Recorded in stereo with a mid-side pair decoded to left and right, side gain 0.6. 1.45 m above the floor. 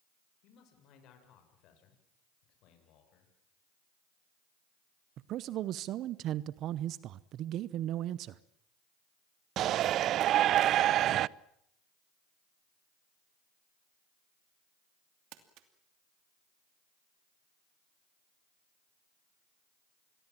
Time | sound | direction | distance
0.4 | a man speaking | 60° left | 5.5 m
5.2 | a man speaking | 60° right | 0.8 m
9.6 | a shout | 55° right | 0.7 m
15.3 | crumpling | 65° right | 3 m